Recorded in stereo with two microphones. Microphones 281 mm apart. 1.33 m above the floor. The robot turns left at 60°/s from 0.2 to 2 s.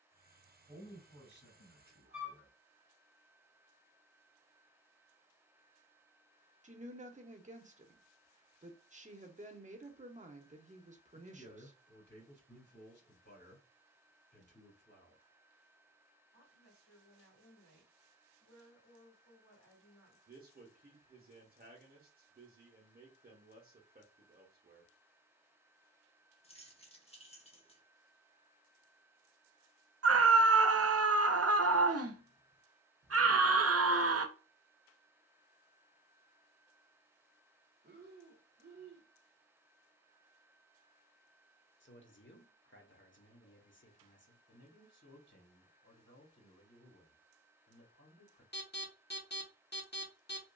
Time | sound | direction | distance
0.7 | a man speaking | straight behind | 1.8 m
2.1 | a flute | 5° right (ahead or behind) | 1.1 m
6.6 | a woman speaking | 25° right (ahead or behind) | 0.6 m
11.2 | a man speaking | 40° left (ahead or behind) | 1.8 m
16.3 | a woman speaking | 75° left (ahead or behind) | 1.5 m
20.3 | a man speaking | 35° right (ahead or behind) | 0.7 m
26.4 | keys jangling | 20° left (ahead or behind) | 0.7 m
30.0 | a scream | 60° right (ahead or behind) | 0.5 m
37.8 | breathing | 40° right (ahead or behind) | 0.6 m
41.8 | a man speaking | 45° left (ahead or behind) | 0.8 m
44.5 | a man speaking | 80° left | 1.7 m
48.5 | an alarm | 40° left (ahead or behind) | 0.7 m